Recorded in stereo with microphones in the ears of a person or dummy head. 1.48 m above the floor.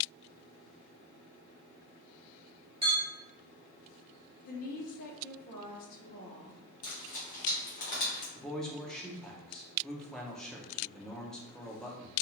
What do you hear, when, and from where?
2.8 s a clink: 30° right (ahead or behind), 0.9 m
4.5 s a woman speaking: 50° left (ahead or behind), 0.9 m
6.8 s frying: 45° left (ahead or behind), 1.4 m
8.3 s a man speaking: centre (ahead or behind), 0.5 m